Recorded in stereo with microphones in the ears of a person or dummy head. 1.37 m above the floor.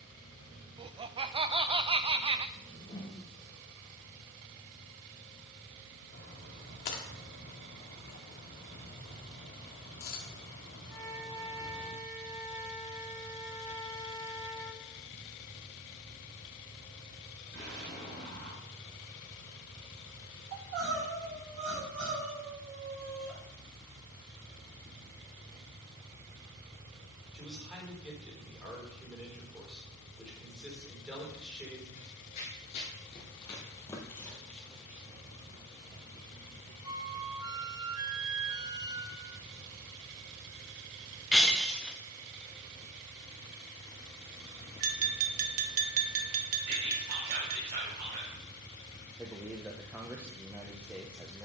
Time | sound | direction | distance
0.8 | laughter | 25° right (ahead or behind) | 0.6 m
2.6 | a whoosh | 25° left (ahead or behind) | 0.9 m
6.1 | a splash | 50° left (ahead or behind) | 1.6 m
10.9 | a flute | 10° right (ahead or behind) | 2 m
17.5 | an explosion | 65° right (ahead or behind) | 5 m
20.5 | crying | 65° right (ahead or behind) | 3.5 m
27.3 | a man speaking | centre (ahead or behind) | 4 m
31.9 | running footsteps | 45° left (ahead or behind) | 3 m
36.8 | a flute | 20° right (ahead or behind) | 1.0 m
41.3 | breaking glass | centre (ahead or behind) | 0.5 m
44.8 | tapping | 50° right (ahead or behind) | 0.7 m
46.6 | whispering | 50° right (ahead or behind) | 4.5 m
49.2 | a man speaking | 5° right (ahead or behind) | 0.8 m